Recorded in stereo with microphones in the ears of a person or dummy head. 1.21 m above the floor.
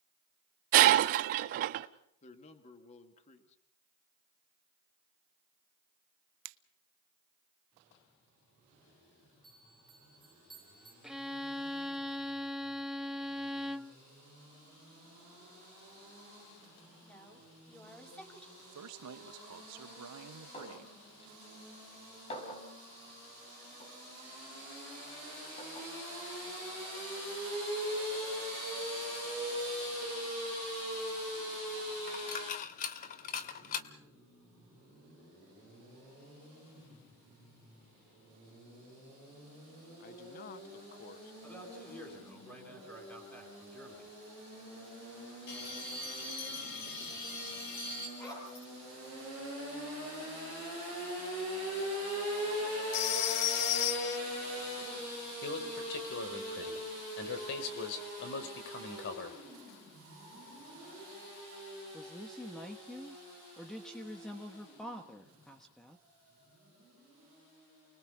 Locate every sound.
0.7 s breaking glass: 50° right (ahead or behind), 0.7 m
2.2 s a man speaking: 35° left (ahead or behind), 2.5 m
6.5 s a finger snap: 65° right (ahead or behind), 0.8 m
9.4 s a bell: 5° right (ahead or behind), 5.5 m
11.0 s a violin: 5° right (ahead or behind), 0.8 m
17.0 s a woman speaking: 5° left (ahead or behind), 8.5 m
18.6 s a man speaking: 70° right (ahead or behind), 1.0 m
20.5 s a clink: 30° left (ahead or behind), 7 m
32.1 s a dropped coin: 40° left (ahead or behind), 1.7 m
40.0 s a man speaking: 45° left (ahead or behind), 0.9 m
41.4 s a man speaking: 10° left (ahead or behind), 10 m
45.5 s a bell: 55° left (ahead or behind), 8.5 m
48.2 s a zipper: 10° left (ahead or behind), 9 m
52.9 s a phone ringing: 65° left (ahead or behind), 0.9 m
55.4 s a man speaking: 60° left (ahead or behind), 5 m
61.9 s a woman speaking: centre (ahead or behind), 1.4 m